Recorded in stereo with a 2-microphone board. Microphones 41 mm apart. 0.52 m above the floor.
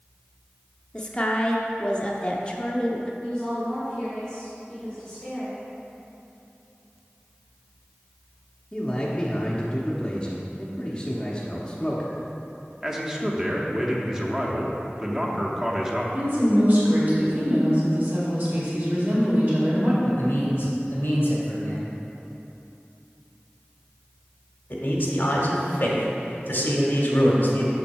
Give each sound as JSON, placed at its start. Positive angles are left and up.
{"t": 0.9, "sound": "a woman speaking", "side_deg": 25, "distance_m": 0.7}
{"t": 3.2, "sound": "a woman speaking", "side_deg": 20, "distance_m": 1.9}
{"t": 8.7, "sound": "a man speaking", "side_deg": 20, "distance_m": 0.8}
{"t": 12.8, "sound": "a man speaking", "side_deg": -15, "distance_m": 0.8}
{"t": 16.1, "sound": "a woman speaking", "side_deg": -55, "distance_m": 2.0}
{"t": 20.1, "sound": "a man speaking", "side_deg": 60, "distance_m": 2.0}
{"t": 24.7, "sound": "a man speaking", "side_deg": 55, "distance_m": 1.3}